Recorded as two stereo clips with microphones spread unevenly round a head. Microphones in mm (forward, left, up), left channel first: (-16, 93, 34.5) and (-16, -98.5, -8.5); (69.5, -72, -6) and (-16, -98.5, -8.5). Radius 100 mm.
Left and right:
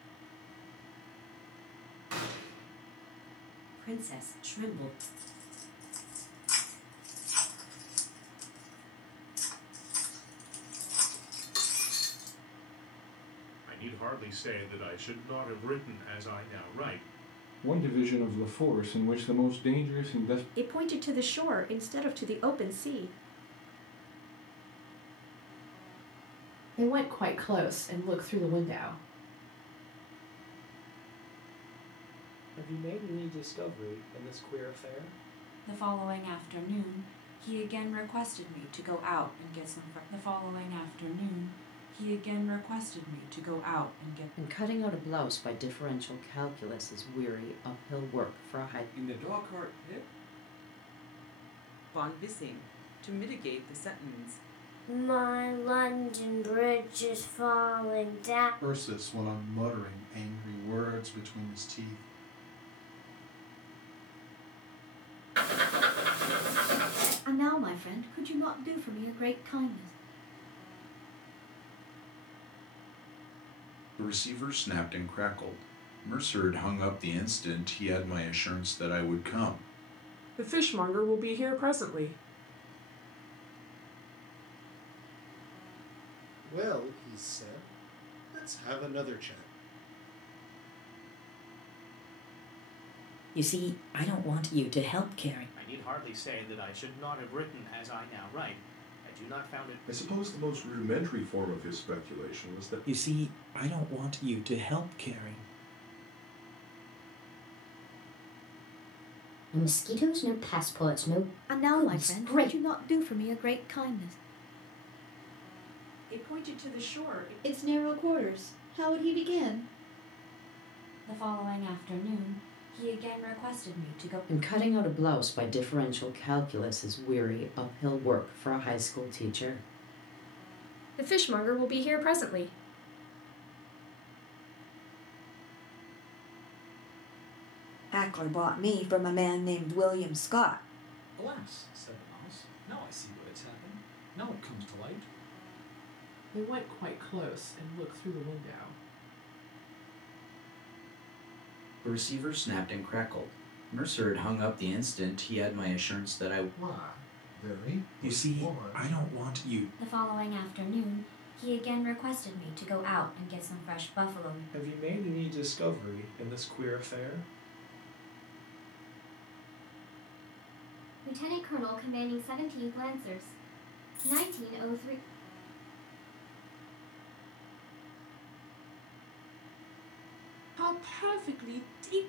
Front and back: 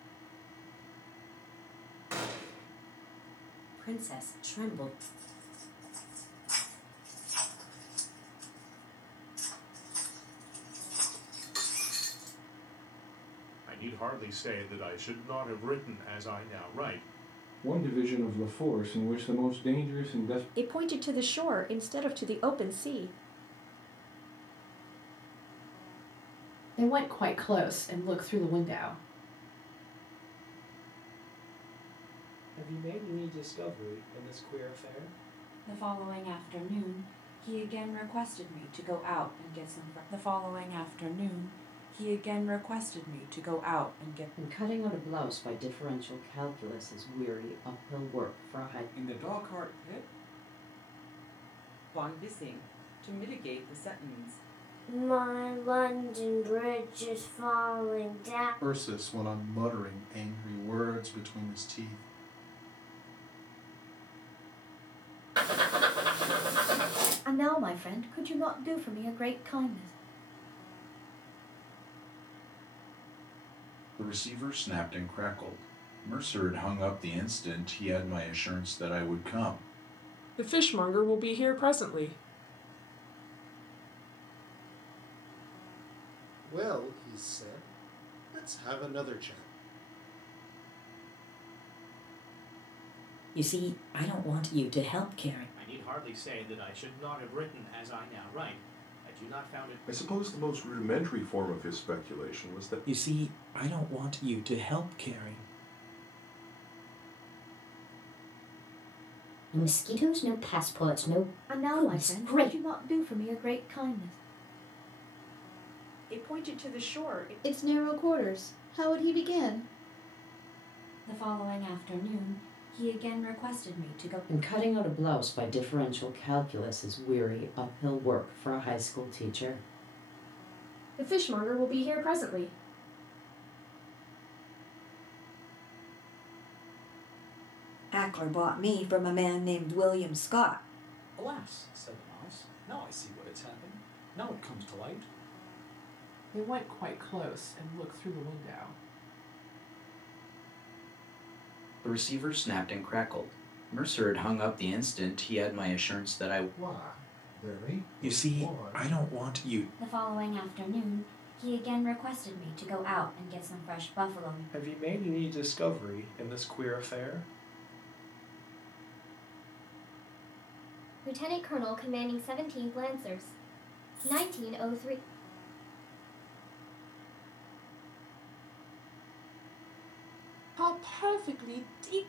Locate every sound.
2.1 s a gunshot: 100° right, 1.1 m
3.7 s a woman speaking: 30° right, 1.7 m
5.0 s tearing paper: 90° left, 1.3 m
11.4 s a dropped coin: 100° left, 0.8 m
13.7 s a man speaking: 110° right, 1.2 m
17.6 s a man speaking: 95° left, 0.8 m
20.6 s a woman speaking: 125° right, 0.5 m
26.8 s a woman speaking: 10° right, 1.2 m
32.6 s a man speaking: 170° left, 1.0 m
35.7 s a woman speaking: 75° left, 1.0 m
40.1 s a woman speaking: 95° right, 0.9 m
44.4 s a woman speaking: 130° left, 0.7 m
49.0 s a man speaking: 35° right, 1.7 m
51.9 s a woman speaking: 55° left, 0.7 m
54.9 s singing: 115° left, 0.7 m
58.6 s a man speaking: 90° right, 1.2 m
65.4 s breathing: 130° right, 1.1 m
67.2 s a woman speaking: 95° right, 1.6 m
74.0 s a man speaking: 130° left, 1.0 m
80.4 s a woman speaking: 10° right, 0.6 m
86.5 s a man speaking: 135° right, 0.9 m
93.3 s a man speaking: 30° left, 0.7 m
95.6 s a man speaking: 160° left, 1.0 m
99.9 s a man speaking: 50° right, 1.0 m
102.9 s a man speaking: 145° right, 0.6 m
109.5 s a woman speaking: 20° left, 0.9 m
111.5 s a woman speaking: 120° left, 0.5 m
116.1 s a woman speaking: 90° right, 1.6 m
117.4 s a woman speaking: 30° right, 1.1 m
121.1 s a woman speaking: 5° right, 1.2 m
124.3 s a woman speaking: 40° left, 0.8 m
131.0 s a woman speaking: 125° left, 0.7 m
137.9 s a woman speaking: 15° left, 0.7 m
141.2 s a man speaking: 100° right, 1.5 m
146.3 s a woman speaking: 100° right, 1.7 m
151.8 s a man speaking: 60° right, 1.3 m
156.6 s a man speaking: 75° left, 1.6 m
158.0 s a man speaking: 80° right, 1.2 m
159.8 s a woman speaking: 125° left, 1.3 m
164.5 s a man speaking: 55° right, 1.2 m
171.1 s a woman speaking: 70° right, 1.4 m
173.9 s keys jangling: 120° left, 1.3 m
180.6 s a woman speaking: 125° right, 0.8 m